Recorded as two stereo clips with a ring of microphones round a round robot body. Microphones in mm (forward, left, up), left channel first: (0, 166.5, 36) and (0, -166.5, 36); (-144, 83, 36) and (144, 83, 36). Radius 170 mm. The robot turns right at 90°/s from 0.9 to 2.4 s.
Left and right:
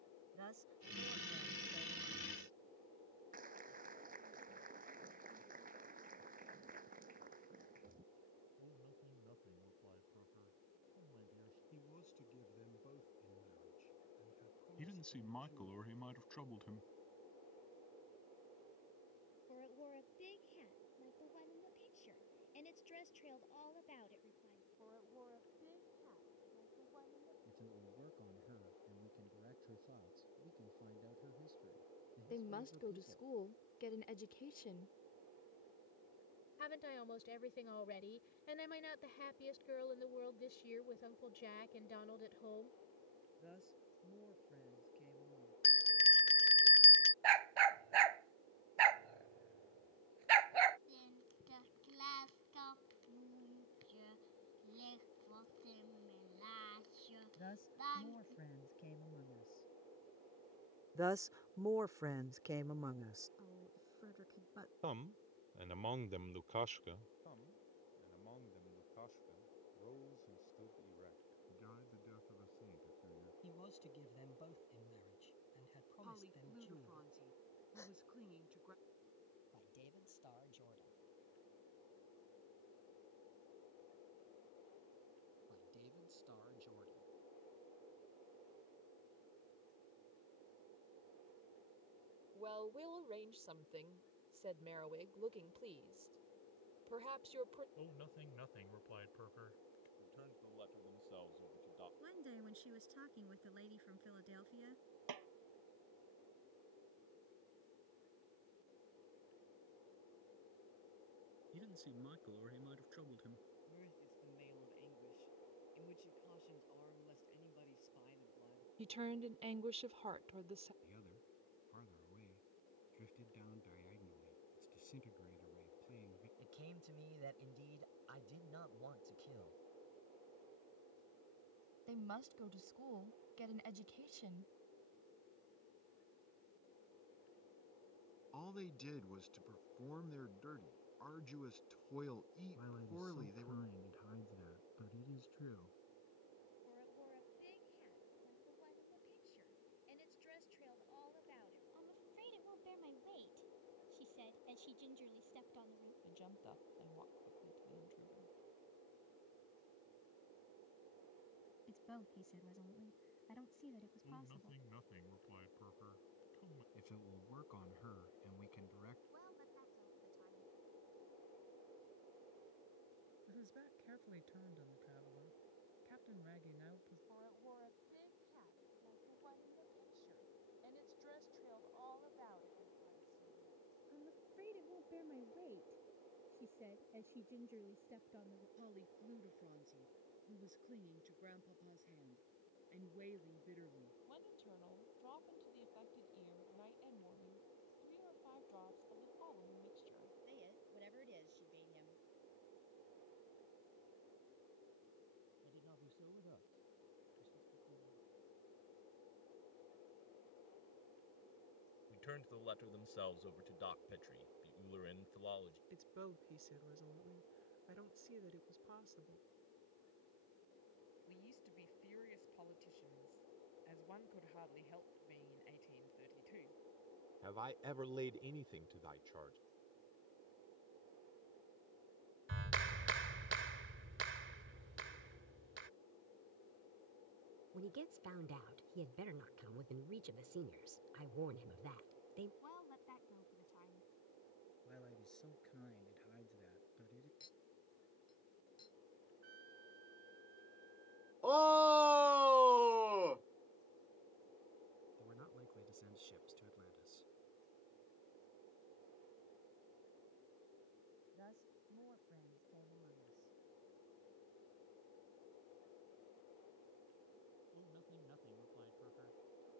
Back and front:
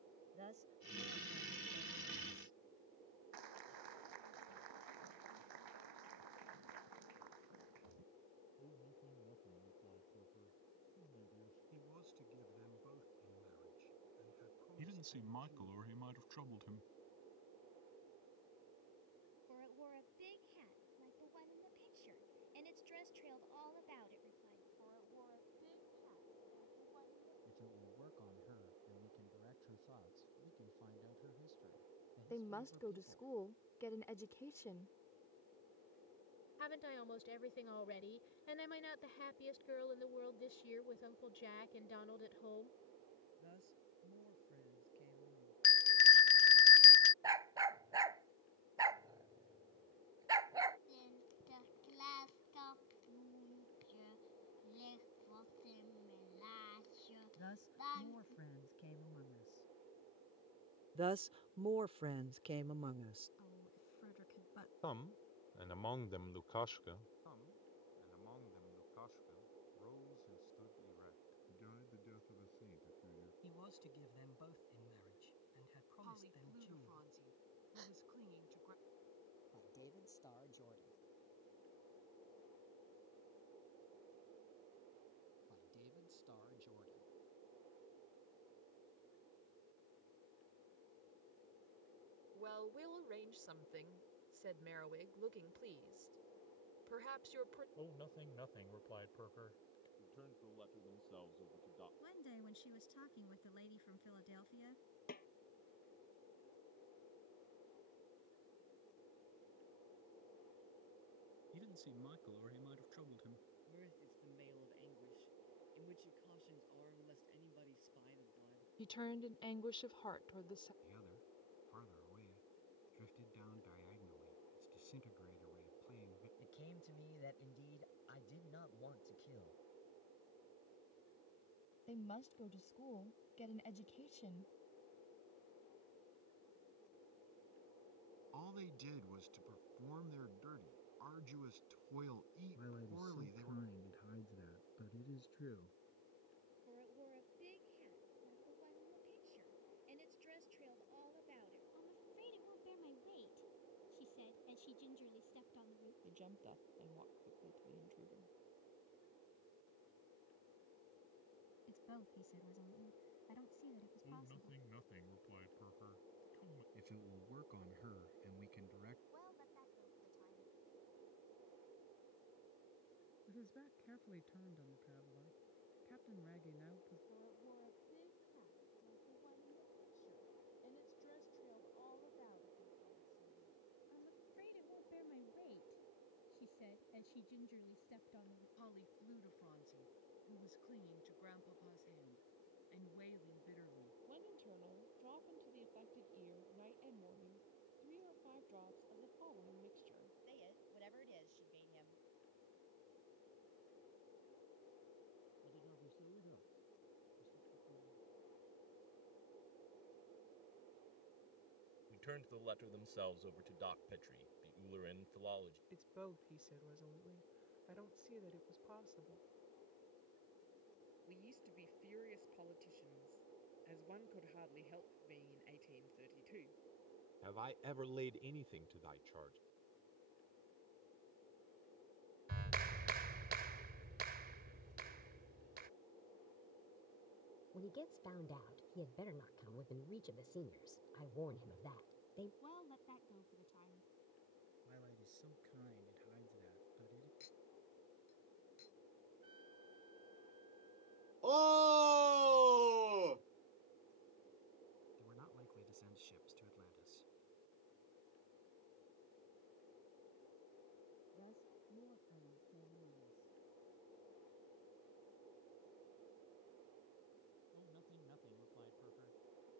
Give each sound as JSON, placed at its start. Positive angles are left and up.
{"t": 0.3, "sound": "a woman speaking", "azimuth_deg": -65}
{"t": 3.3, "sound": "a clap", "azimuth_deg": -25}
{"t": 8.6, "sound": "a man speaking", "azimuth_deg": -110}
{"t": 11.7, "sound": "a man speaking", "azimuth_deg": 20}
{"t": 14.8, "sound": "a man speaking", "azimuth_deg": 5}
{"t": 19.5, "sound": "a woman speaking", "azimuth_deg": 20}
{"t": 24.8, "sound": "a woman speaking", "azimuth_deg": -5}
{"t": 27.4, "sound": "a man speaking", "azimuth_deg": -25}
{"t": 32.3, "sound": "a woman speaking", "azimuth_deg": 110}
{"t": 36.6, "sound": "a woman speaking", "azimuth_deg": 145}
{"t": 43.4, "sound": "a woman speaking", "azimuth_deg": 0}
{"t": 45.6, "sound": "a bell", "azimuth_deg": 160}
{"t": 47.2, "sound": "a dog barking", "azimuth_deg": -80}
{"t": 50.9, "sound": "singing", "azimuth_deg": -140}
{"t": 57.4, "sound": "a woman speaking", "azimuth_deg": 150}
{"t": 61.0, "sound": "a woman speaking", "azimuth_deg": -25}
{"t": 63.4, "sound": "a woman speaking", "azimuth_deg": -170}
{"t": 64.8, "sound": "a man speaking", "azimuth_deg": -125}
{"t": 67.2, "sound": "a man speaking", "azimuth_deg": 160}
{"t": 71.5, "sound": "a man speaking", "azimuth_deg": 130}
{"t": 73.4, "sound": "a man speaking", "azimuth_deg": 160}
{"t": 76.0, "sound": "a woman speaking", "azimuth_deg": -5}
{"t": 77.8, "sound": "a gasp", "azimuth_deg": 5}
{"t": 79.5, "sound": "a man speaking", "azimuth_deg": 100}
{"t": 85.5, "sound": "a man speaking", "azimuth_deg": -45}
{"t": 92.3, "sound": "a woman speaking", "azimuth_deg": -25}
{"t": 97.8, "sound": "a man speaking", "azimuth_deg": 110}
{"t": 100.0, "sound": "a man speaking", "azimuth_deg": -90}
{"t": 102.0, "sound": "a woman speaking", "azimuth_deg": -140}
{"t": 105.1, "sound": "a snare drum", "azimuth_deg": -115}
{"t": 111.5, "sound": "a man speaking", "azimuth_deg": -40}
{"t": 113.7, "sound": "a man speaking", "azimuth_deg": 45}
{"t": 118.8, "sound": "a woman speaking", "azimuth_deg": -135}
{"t": 120.8, "sound": "a man speaking", "azimuth_deg": 155}
{"t": 126.4, "sound": "a man speaking", "azimuth_deg": -130}
{"t": 131.9, "sound": "a woman speaking", "azimuth_deg": -110}
{"t": 138.3, "sound": "a man speaking", "azimuth_deg": 0}
{"t": 142.6, "sound": "a man speaking", "azimuth_deg": 130}
{"t": 146.7, "sound": "a woman speaking", "azimuth_deg": 65}
{"t": 151.7, "sound": "a woman speaking", "azimuth_deg": -125}
{"t": 156.0, "sound": "a woman speaking", "azimuth_deg": 65}
{"t": 161.7, "sound": "a woman speaking", "azimuth_deg": 180}
{"t": 164.0, "sound": "a man speaking", "azimuth_deg": 135}
{"t": 166.7, "sound": "a man speaking", "azimuth_deg": 55}
{"t": 169.1, "sound": "a woman speaking", "azimuth_deg": -40}
{"t": 173.3, "sound": "a woman speaking", "azimuth_deg": -95}
{"t": 177.1, "sound": "a woman speaking", "azimuth_deg": -110}
{"t": 183.9, "sound": "a woman speaking", "azimuth_deg": -175}
{"t": 188.6, "sound": "a woman speaking", "azimuth_deg": -160}
{"t": 194.1, "sound": "a woman speaking", "azimuth_deg": 65}
{"t": 200.3, "sound": "a woman speaking", "azimuth_deg": -30}
{"t": 205.4, "sound": "a woman speaking", "azimuth_deg": -130}
{"t": 211.9, "sound": "a man speaking", "azimuth_deg": 45}
{"t": 215.7, "sound": "a woman speaking", "azimuth_deg": -85}
{"t": 221.1, "sound": "a woman speaking", "azimuth_deg": 60}
{"t": 227.2, "sound": "a man speaking", "azimuth_deg": -35}
{"t": 232.3, "sound": "a clap", "azimuth_deg": -50}
{"t": 237.5, "sound": "a woman speaking", "azimuth_deg": -110}
{"t": 242.4, "sound": "a woman speaking", "azimuth_deg": 110}
{"t": 244.7, "sound": "a man speaking", "azimuth_deg": 0}
{"t": 247.2, "sound": "a clink", "azimuth_deg": 165}
{"t": 249.2, "sound": "a trumpet", "azimuth_deg": -75}
{"t": 251.2, "sound": "a shout", "azimuth_deg": -10}
{"t": 255.0, "sound": "a man speaking", "azimuth_deg": -35}
{"t": 261.1, "sound": "a woman speaking", "azimuth_deg": -105}
{"t": 267.5, "sound": "a man speaking", "azimuth_deg": -45}